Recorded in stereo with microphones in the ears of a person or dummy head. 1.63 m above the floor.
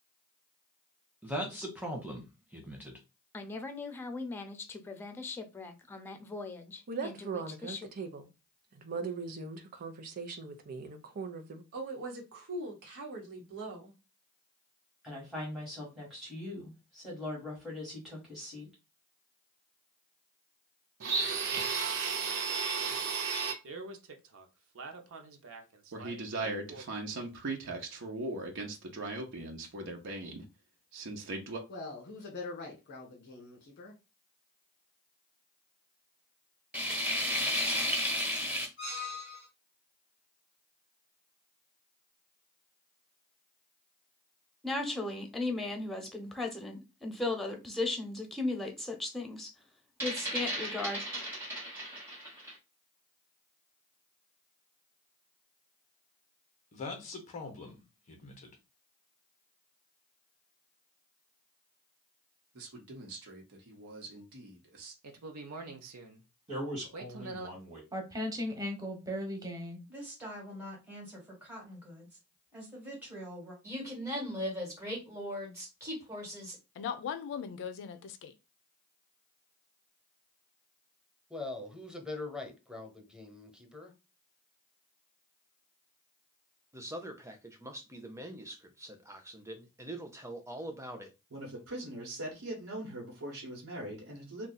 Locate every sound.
1.2 s a man speaking: 10° right (ahead or behind), 0.8 m
3.3 s a woman speaking: 10° left (ahead or behind), 0.6 m
6.9 s a woman speaking: 50° right (ahead or behind), 0.6 m
11.7 s a woman speaking: 55° right (ahead or behind), 1.2 m
15.0 s a woman speaking: 5° right (ahead or behind), 1.6 m
21.0 s a blender: 60° right (ahead or behind), 0.6 m
23.6 s a man speaking: 70° right (ahead or behind), 0.8 m
25.9 s a man speaking: 65° right (ahead or behind), 0.7 m
31.7 s a man speaking: 55° left (ahead or behind), 1.4 m
36.7 s frying: 5° right (ahead or behind), 0.9 m
38.8 s a squeak: 10° right (ahead or behind), 1.8 m
44.6 s a woman speaking: centre (ahead or behind), 0.8 m
50.0 s a rattle: 15° right (ahead or behind), 1.4 m
56.7 s a man speaking: 40° left (ahead or behind), 0.9 m
62.5 s a man speaking: 60° right (ahead or behind), 1.1 m
65.0 s a man speaking: 85° right, 0.6 m
66.5 s a man speaking: 35° right (ahead or behind), 1.5 m
67.9 s a woman speaking: 20° right (ahead or behind), 0.9 m
69.9 s a woman speaking: 10° right (ahead or behind), 1.7 m
73.6 s a woman speaking: 15° right (ahead or behind), 1.6 m
76.8 s a woman speaking: 60° left (ahead or behind), 0.5 m
81.3 s a man speaking: 5° right (ahead or behind), 0.9 m
86.7 s a man speaking: 15° right (ahead or behind), 0.6 m
91.3 s a man speaking: 80° right, 1.2 m